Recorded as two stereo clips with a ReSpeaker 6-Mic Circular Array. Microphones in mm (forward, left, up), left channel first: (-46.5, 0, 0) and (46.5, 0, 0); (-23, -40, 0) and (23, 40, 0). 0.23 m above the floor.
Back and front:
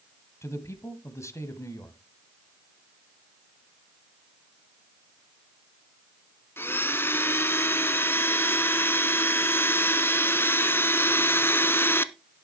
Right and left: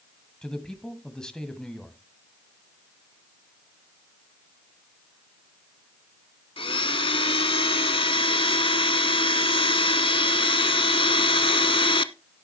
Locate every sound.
0.4 s a man speaking: 165° left, 1.6 m
6.6 s a blender: 115° right, 0.6 m